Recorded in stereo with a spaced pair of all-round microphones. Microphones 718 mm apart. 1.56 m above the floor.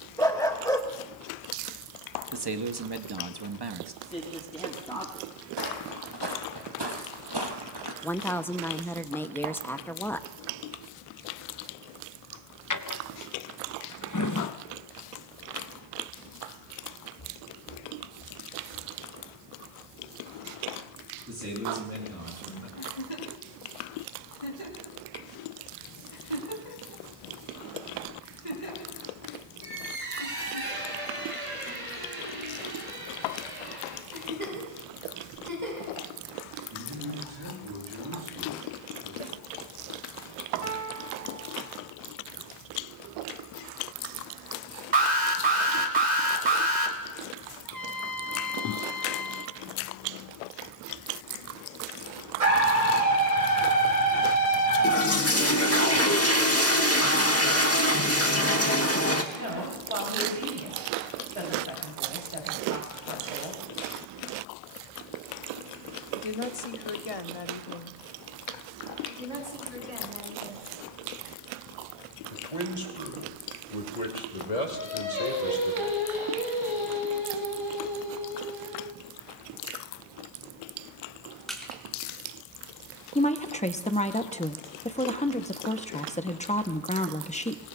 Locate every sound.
0.2 s a dog barking: 5° left (ahead or behind), 1.3 m
2.3 s a man speaking: 35° right (ahead or behind), 0.8 m
4.0 s a man speaking: centre (ahead or behind), 3 m
5.6 s footsteps: 35° right (ahead or behind), 2.5 m
8.0 s a woman speaking: 5° left (ahead or behind), 0.5 m
12.7 s a drawer: 25° left (ahead or behind), 0.7 m
17.2 s footsteps: 35° left (ahead or behind), 3 m; by 18.9 s 55° left (ahead or behind), 4 m
21.3 s a man speaking: 20° right (ahead or behind), 7.5 m
22.8 s a giggle: 70° left (ahead or behind), 3.5 m
29.6 s a squeak: 45° right (ahead or behind), 3 m
34.1 s a giggle: 75° right (ahead or behind), 5.5 m
36.7 s a man speaking: 35° right (ahead or behind), 7.5 m
39.2 s a snare drum: 55° left (ahead or behind), 5 m
40.6 s a piano: 45° left (ahead or behind), 1.8 m
44.9 s an alarm: 75° right (ahead or behind), 1.5 m
47.6 s a trumpet: 30° left (ahead or behind), 0.8 m
52.4 s a scream: 55° right (ahead or behind), 1.6 m
54.8 s a toilet flushing: 20° left (ahead or behind), 1.2 m
59.3 s a woman speaking: 85° right, 3.5 m
66.1 s a woman speaking: 50° left (ahead or behind), 1.0 m
69.1 s a woman speaking: 60° right (ahead or behind), 4.5 m
72.3 s a man speaking: 60° left (ahead or behind), 2.5 m
74.7 s singing: 40° right (ahead or behind), 5 m
81.5 s crushing: centre (ahead or behind), 3 m
83.2 s a woman speaking: 10° left (ahead or behind), 0.7 m